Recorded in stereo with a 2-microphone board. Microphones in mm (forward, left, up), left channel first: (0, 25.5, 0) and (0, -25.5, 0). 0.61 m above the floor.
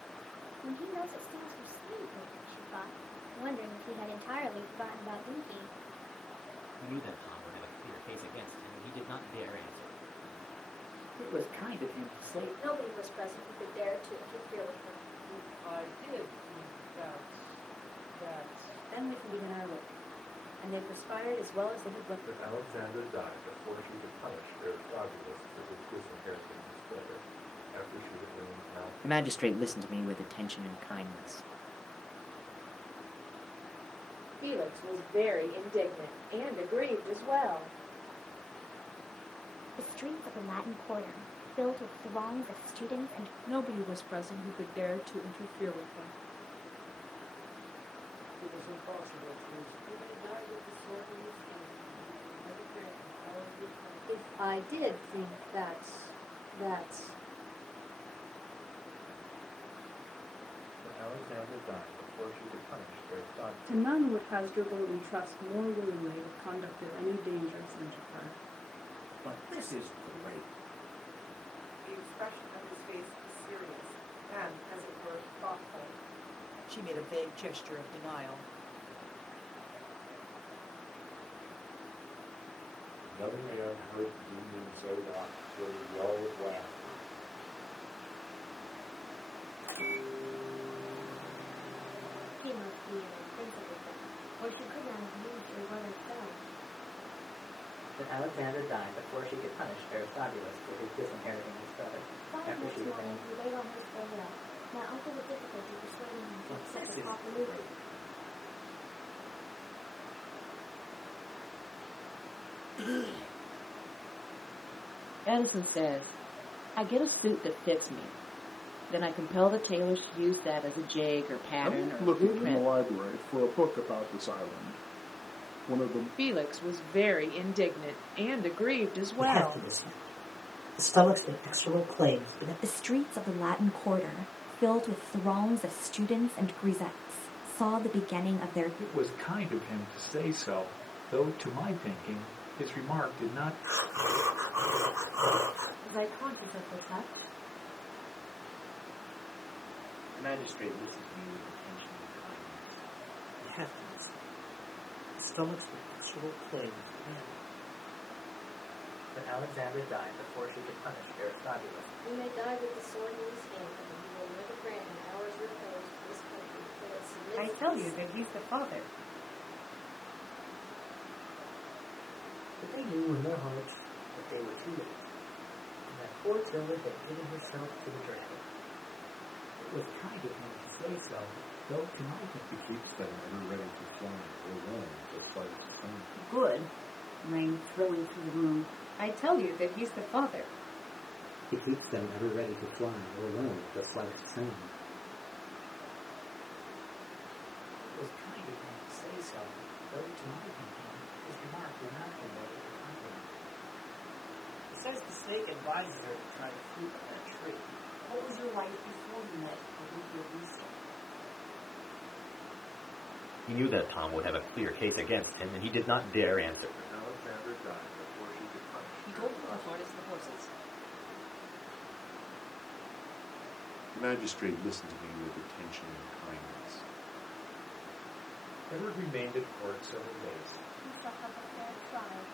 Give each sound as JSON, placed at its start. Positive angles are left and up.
{"t": 0.6, "sound": "a woman speaking", "side_deg": -25, "distance_m": 1.4}
{"t": 6.8, "sound": "a man speaking", "side_deg": 35, "distance_m": 1.0}
{"t": 11.2, "sound": "a man speaking", "side_deg": -30, "distance_m": 1.5}
{"t": 12.6, "sound": "a woman speaking", "side_deg": -10, "distance_m": 2.5}
{"t": 15.3, "sound": "a woman speaking", "side_deg": -25, "distance_m": 2.5}
{"t": 18.9, "sound": "a woman speaking", "side_deg": -45, "distance_m": 1.4}
{"t": 22.3, "sound": "a man speaking", "side_deg": -65, "distance_m": 2.5}
{"t": 29.0, "sound": "a man speaking", "side_deg": 0, "distance_m": 0.5}
{"t": 34.4, "sound": "a woman speaking", "side_deg": -50, "distance_m": 1.9}
{"t": 39.8, "sound": "a woman speaking", "side_deg": 15, "distance_m": 0.7}
{"t": 43.5, "sound": "a woman speaking", "side_deg": 0, "distance_m": 0.5}
{"t": 48.4, "sound": "a man speaking", "side_deg": -65, "distance_m": 2.5}
{"t": 49.9, "sound": "a woman speaking", "side_deg": -45, "distance_m": 3.5}
{"t": 54.1, "sound": "a woman speaking", "side_deg": -60, "distance_m": 1.3}
{"t": 60.8, "sound": "a man speaking", "side_deg": -10, "distance_m": 0.7}
{"t": 63.7, "sound": "a woman speaking", "side_deg": -45, "distance_m": 0.7}
{"t": 69.2, "sound": "a man speaking", "side_deg": -40, "distance_m": 0.8}
{"t": 71.8, "sound": "a woman speaking", "side_deg": -40, "distance_m": 3.5}
{"t": 76.7, "sound": "a man speaking", "side_deg": -5, "distance_m": 0.7}
{"t": 83.1, "sound": "a man speaking", "side_deg": -40, "distance_m": 3.5}
{"t": 89.6, "sound": "a microwave", "side_deg": -45, "distance_m": 1.1}
{"t": 92.4, "sound": "a woman speaking", "side_deg": 30, "distance_m": 1.2}
{"t": 98.0, "sound": "a man speaking", "side_deg": -45, "distance_m": 1.5}
{"t": 102.2, "sound": "a woman speaking", "side_deg": -20, "distance_m": 2.0}
{"t": 106.5, "sound": "a man speaking", "side_deg": -50, "distance_m": 2.5}
{"t": 112.8, "sound": "a cough", "side_deg": -5, "distance_m": 0.9}
{"t": 115.3, "sound": "a woman speaking", "side_deg": 25, "distance_m": 0.6}
{"t": 121.6, "sound": "a man speaking", "side_deg": -5, "distance_m": 0.5}
{"t": 126.2, "sound": "a woman speaking", "side_deg": -15, "distance_m": 0.5}
{"t": 129.2, "sound": "a man speaking", "side_deg": -60, "distance_m": 1.8}
{"t": 132.6, "sound": "a woman speaking", "side_deg": 0, "distance_m": 0.5}
{"t": 138.8, "sound": "a man speaking", "side_deg": 20, "distance_m": 1.7}
{"t": 143.6, "sound": "breathing", "side_deg": -70, "distance_m": 2.5}
{"t": 145.8, "sound": "a woman speaking", "side_deg": -30, "distance_m": 1.1}
{"t": 150.2, "sound": "a man speaking", "side_deg": -25, "distance_m": 2.0}
{"t": 153.4, "sound": "a man speaking", "side_deg": -50, "distance_m": 0.9}
{"t": 159.2, "sound": "a man speaking", "side_deg": -50, "distance_m": 2.0}
{"t": 162.0, "sound": "a woman speaking", "side_deg": 5, "distance_m": 1.6}
{"t": 167.4, "sound": "a woman speaking", "side_deg": -40, "distance_m": 1.0}
{"t": 172.6, "sound": "a man speaking", "side_deg": -55, "distance_m": 1.9}
{"t": 179.6, "sound": "a man speaking", "side_deg": -55, "distance_m": 2.0}
{"t": 182.5, "sound": "a man speaking", "side_deg": -35, "distance_m": 3.0}
{"t": 186.2, "sound": "a woman speaking", "side_deg": -40, "distance_m": 0.7}
{"t": 189.0, "sound": "a woman speaking", "side_deg": 15, "distance_m": 1.0}
{"t": 191.5, "sound": "a man speaking", "side_deg": -40, "distance_m": 1.1}
{"t": 197.8, "sound": "a man speaking", "side_deg": -5, "distance_m": 2.5}
{"t": 204.7, "sound": "a man speaking", "side_deg": -60, "distance_m": 3.0}
{"t": 208.1, "sound": "a woman speaking", "side_deg": -70, "distance_m": 2.5}
{"t": 213.5, "sound": "a man speaking", "side_deg": 35, "distance_m": 0.9}
{"t": 216.8, "sound": "a man speaking", "side_deg": -25, "distance_m": 1.6}
{"t": 219.1, "sound": "a man speaking", "side_deg": -10, "distance_m": 1.1}
{"t": 223.9, "sound": "a man speaking", "side_deg": 5, "distance_m": 0.8}
{"t": 228.7, "sound": "a man speaking", "side_deg": -15, "distance_m": 1.8}
{"t": 230.8, "sound": "a woman speaking", "side_deg": -40, "distance_m": 3.0}